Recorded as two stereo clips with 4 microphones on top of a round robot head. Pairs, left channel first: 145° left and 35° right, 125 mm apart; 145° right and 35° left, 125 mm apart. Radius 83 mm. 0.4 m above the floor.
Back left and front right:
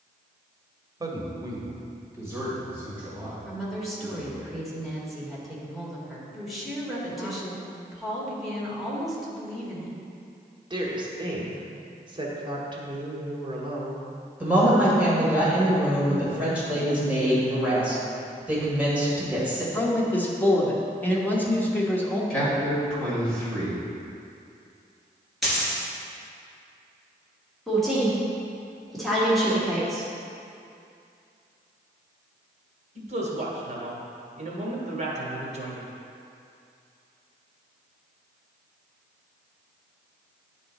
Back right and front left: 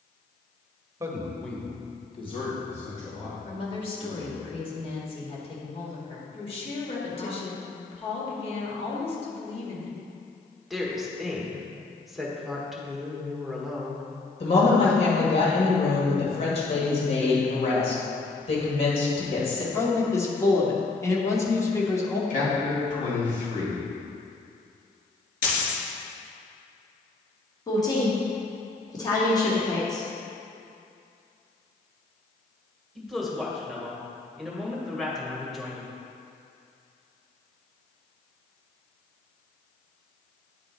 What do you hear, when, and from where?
1.0 s a man speaking: straight ahead, 1.1 m; by 4.5 s 115° right, 4.5 m
3.5 s a woman speaking: 130° right, 1.8 m
6.3 s a woman speaking: 125° right, 1.8 m
10.7 s a woman speaking: 50° right, 1.3 m
14.4 s a woman speaking: 115° right, 2.0 m
19.7 s a man speaking: 160° right, 1.2 m
22.3 s a man speaking: 135° right, 2.5 m
25.4 s a dropped coin: 125° right, 2 m
27.7 s a woman speaking: 130° right, 1.5 m
33.0 s a man speaking: 50° right, 1.6 m